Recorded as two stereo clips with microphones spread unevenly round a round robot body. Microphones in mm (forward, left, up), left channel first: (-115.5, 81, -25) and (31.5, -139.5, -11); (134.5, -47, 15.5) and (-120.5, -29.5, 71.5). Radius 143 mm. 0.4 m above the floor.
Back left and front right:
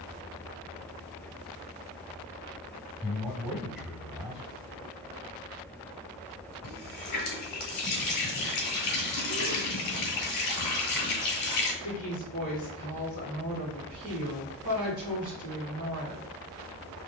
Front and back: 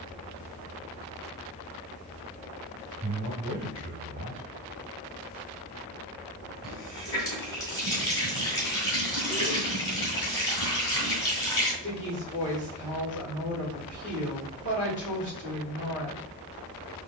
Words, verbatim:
Not really true, right? Vicky's voice held a note of appeal, but I chose to ignore it.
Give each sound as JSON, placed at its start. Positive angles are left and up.
{"t": 3.0, "sound": "a man speaking", "azimuth_deg": -145, "distance_m": 1.8}
{"t": 6.6, "sound": "a running tap", "azimuth_deg": 70, "distance_m": 1.8}
{"t": 11.8, "sound": "a woman speaking", "azimuth_deg": -40, "distance_m": 1.8}